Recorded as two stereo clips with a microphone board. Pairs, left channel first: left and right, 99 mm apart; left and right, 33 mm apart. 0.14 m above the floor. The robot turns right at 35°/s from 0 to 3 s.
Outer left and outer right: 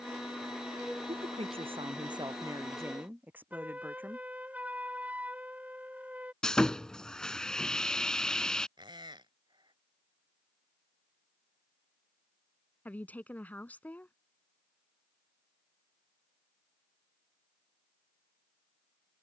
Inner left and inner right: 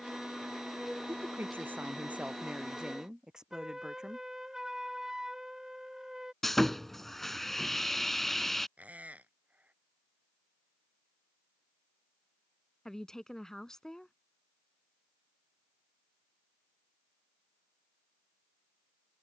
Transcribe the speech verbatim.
"He could easily sign himself Mary Jane," exploded Bertram. "Have you taken a house there?"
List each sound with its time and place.
1.1 s a woman speaking: 85° right; by 4.3 s 20° right
3.5 s a flute: 15° right (ahead or behind)
6.4 s sawing: 10° left (ahead or behind)
8.8 s a squeak: 50° right (ahead or behind)
12.8 s a woman speaking: 15° left (ahead or behind)